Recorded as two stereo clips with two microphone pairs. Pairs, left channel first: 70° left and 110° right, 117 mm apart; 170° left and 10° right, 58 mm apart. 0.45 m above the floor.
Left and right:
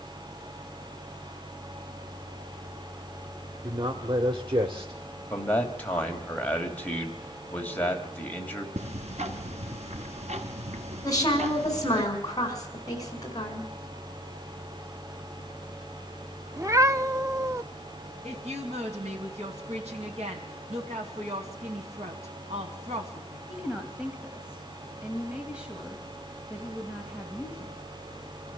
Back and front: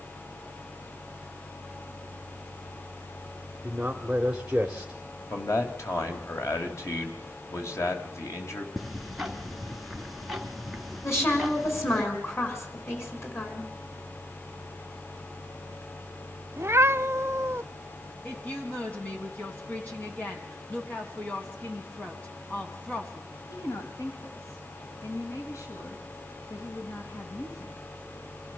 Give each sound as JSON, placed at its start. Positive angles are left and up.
{"t": 3.6, "sound": "a man speaking", "azimuth_deg": -80, "distance_m": 1.4}
{"t": 5.3, "sound": "a man speaking", "azimuth_deg": 145, "distance_m": 3.0}
{"t": 8.8, "sound": "ticking", "azimuth_deg": -100, "distance_m": 1.7}
{"t": 11.0, "sound": "a woman speaking", "azimuth_deg": 125, "distance_m": 5.0}
{"t": 16.6, "sound": "a cat meowing", "azimuth_deg": -50, "distance_m": 0.6}
{"t": 18.2, "sound": "a woman speaking", "azimuth_deg": -130, "distance_m": 3.5}
{"t": 23.5, "sound": "a woman speaking", "azimuth_deg": 170, "distance_m": 2.5}